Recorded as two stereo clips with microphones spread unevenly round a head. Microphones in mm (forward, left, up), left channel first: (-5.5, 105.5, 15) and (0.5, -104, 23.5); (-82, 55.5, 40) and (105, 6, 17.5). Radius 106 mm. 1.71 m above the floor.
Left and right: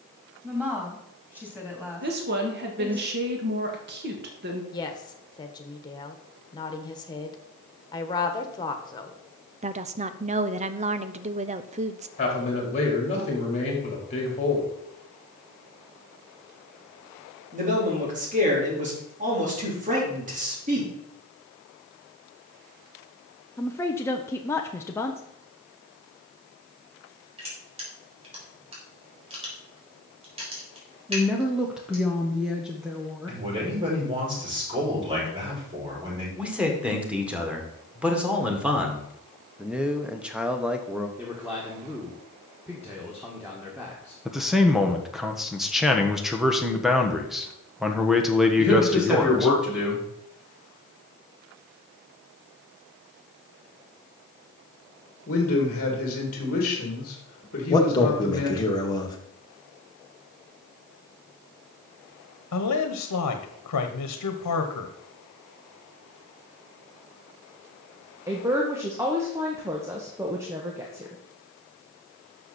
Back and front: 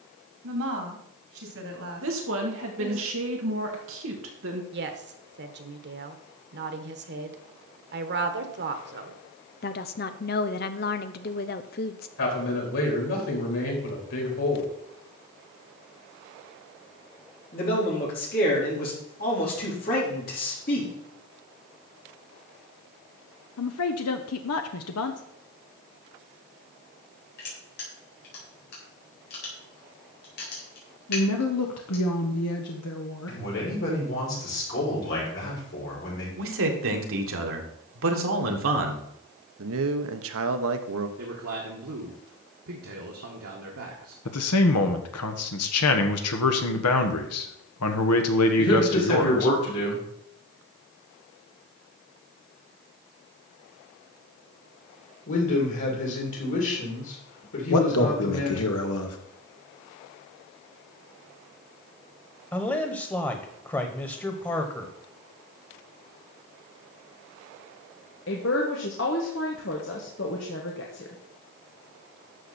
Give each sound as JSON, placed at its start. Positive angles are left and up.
{"t": 0.4, "sound": "a woman speaking", "azimuth_deg": -5, "distance_m": 3.0}
{"t": 2.0, "sound": "a woman speaking", "azimuth_deg": -45, "distance_m": 1.8}
{"t": 4.7, "sound": "a woman speaking", "azimuth_deg": 20, "distance_m": 1.3}
{"t": 9.6, "sound": "a woman speaking", "azimuth_deg": -150, "distance_m": 0.7}
{"t": 12.2, "sound": "a man speaking", "azimuth_deg": 150, "distance_m": 4.5}
{"t": 17.5, "sound": "a man speaking", "azimuth_deg": -145, "distance_m": 4.0}
{"t": 23.6, "sound": "a woman speaking", "azimuth_deg": 170, "distance_m": 0.7}
{"t": 27.4, "sound": "crushing", "azimuth_deg": -150, "distance_m": 4.0}
{"t": 31.1, "sound": "a woman speaking", "azimuth_deg": -175, "distance_m": 1.1}
{"t": 33.3, "sound": "a man speaking", "azimuth_deg": -155, "distance_m": 6.5}
{"t": 36.4, "sound": "a man speaking", "azimuth_deg": -5, "distance_m": 1.9}
{"t": 39.6, "sound": "a man speaking", "azimuth_deg": -5, "distance_m": 1.0}
{"t": 41.2, "sound": "a man speaking", "azimuth_deg": -5, "distance_m": 1.8}
{"t": 44.2, "sound": "a man speaking", "azimuth_deg": -175, "distance_m": 1.3}
{"t": 48.6, "sound": "a man speaking", "azimuth_deg": -175, "distance_m": 4.5}
{"t": 55.3, "sound": "a man speaking", "azimuth_deg": 145, "distance_m": 2.5}
{"t": 57.7, "sound": "a man speaking", "azimuth_deg": 165, "distance_m": 1.8}
{"t": 62.5, "sound": "a man speaking", "azimuth_deg": 90, "distance_m": 1.2}
{"t": 68.3, "sound": "a woman speaking", "azimuth_deg": -165, "distance_m": 1.3}